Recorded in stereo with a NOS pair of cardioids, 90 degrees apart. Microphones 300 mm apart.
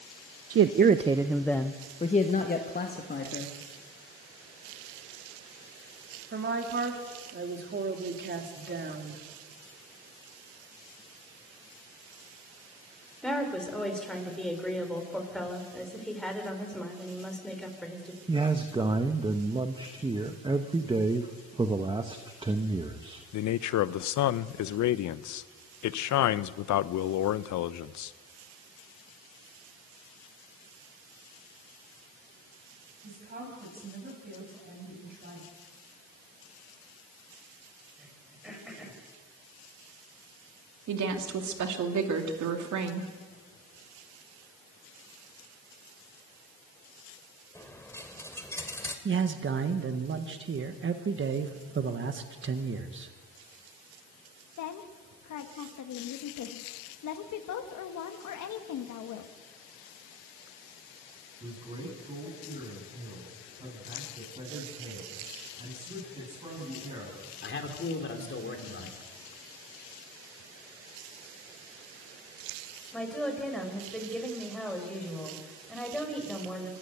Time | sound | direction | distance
0.5 | a man speaking | 50° right | 0.7 m
6.3 | a woman speaking | 35° right | 3 m
13.2 | a woman speaking | straight ahead | 5 m
18.3 | a man speaking | 15° right | 1.2 m
23.3 | a man speaking | 70° left | 0.8 m
33.0 | a woman speaking | 30° right | 8 m
38.0 | throat clearing | 5° right | 6.5 m
40.9 | a woman speaking | 65° right | 2.5 m
47.5 | a dropped coin | 10° left | 2.5 m
49.0 | a man speaking | 40° right | 1.6 m
54.6 | a woman speaking | 70° left | 1.6 m
61.4 | a man speaking | 20° right | 9.5 m
67.4 | a man speaking | 40° left | 4 m
72.9 | a woman speaking | 5° left | 5 m